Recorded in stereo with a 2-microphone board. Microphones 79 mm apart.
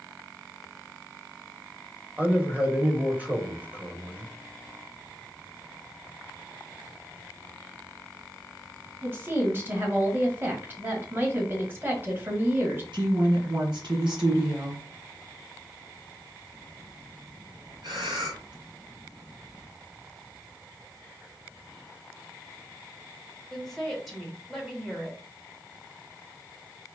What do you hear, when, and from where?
2.2 s a man speaking: 20° right (ahead or behind), 1.0 m
9.0 s a woman speaking: 25° right (ahead or behind), 1.3 m
12.9 s a woman speaking: 70° right (ahead or behind), 2.5 m
16.5 s breathing: 70° right (ahead or behind), 1.8 m
23.5 s a woman speaking: centre (ahead or behind), 1.2 m